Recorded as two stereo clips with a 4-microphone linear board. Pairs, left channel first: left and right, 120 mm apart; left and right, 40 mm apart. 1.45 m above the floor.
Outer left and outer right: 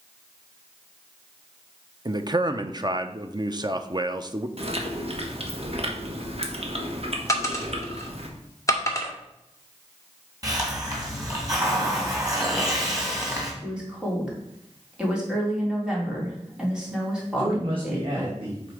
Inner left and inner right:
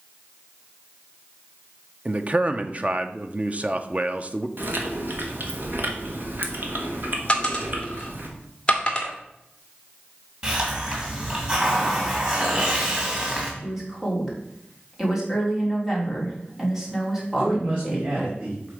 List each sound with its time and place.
2.0 s a man speaking: 35° right (ahead or behind), 0.7 m
4.6 s chewing: 55° right (ahead or behind), 1.4 m
7.3 s a dropped coin: 25° left (ahead or behind), 1.7 m
10.4 s a hiss: 30° right (ahead or behind), 2.5 m
13.6 s a woman speaking: 5° right (ahead or behind), 3 m
17.4 s a man speaking: 45° right (ahead or behind), 2 m